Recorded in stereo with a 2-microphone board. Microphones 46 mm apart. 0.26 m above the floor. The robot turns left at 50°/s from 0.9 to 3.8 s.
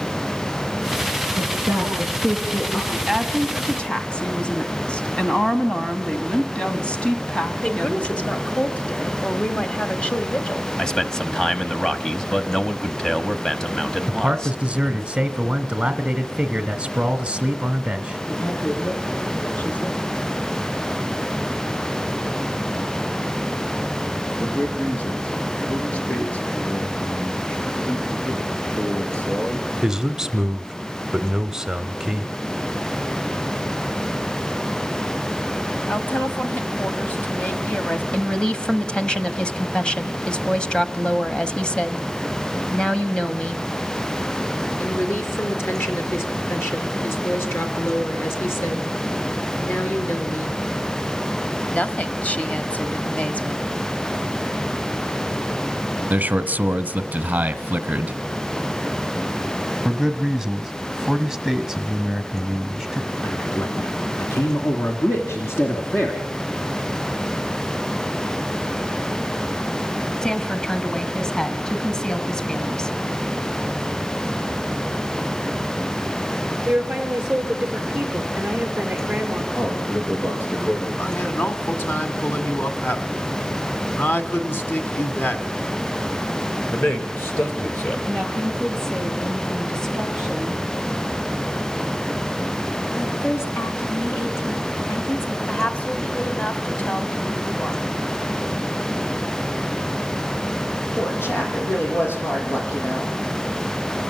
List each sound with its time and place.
1.4 s a woman speaking: 55° right (ahead or behind), 4.5 m; by 2.8 s 15° left (ahead or behind), 4.5 m
2.9 s a woman speaking: 165° right, 2 m; by 8.5 s 150° left, 2 m
7.6 s a woman speaking: 30° left (ahead or behind), 1.5 m
10.8 s a man speaking: 15° left (ahead or behind), 1.2 m
14.1 s a man speaking: 20° right (ahead or behind), 1.3 m
18.3 s a man speaking: 45° left (ahead or behind), 8 m
24.4 s a man speaking: 30° left (ahead or behind), 4 m
29.8 s a man speaking: 15° right (ahead or behind), 1.0 m
35.9 s a woman speaking: 40° left (ahead or behind), 1.8 m
38.1 s a woman speaking: 20° left (ahead or behind), 1.2 m
44.8 s a woman speaking: 60° left (ahead or behind), 3.5 m
51.7 s a woman speaking: 30° left (ahead or behind), 1.0 m
56.1 s a man speaking: 40° right (ahead or behind), 1.3 m
59.9 s a man speaking: 5° left (ahead or behind), 1.1 m
63.2 s a man speaking: 65° left (ahead or behind), 2.5 m
70.2 s a woman speaking: 15° left (ahead or behind), 1.7 m
76.7 s a woman speaking: 15° right (ahead or behind), 4.5 m
79.5 s a man speaking: 35° left (ahead or behind), 7 m
81.0 s a man speaking: 50° left (ahead or behind), 2.0 m
86.7 s a man speaking: 55° left (ahead or behind), 4.5 m
88.1 s a woman speaking: 15° left (ahead or behind), 7 m
93.0 s a woman speaking: 65° left (ahead or behind), 3.5 m
95.5 s a woman speaking: 30° left (ahead or behind), 1.9 m
101.0 s a woman speaking: 60° left (ahead or behind), 8.5 m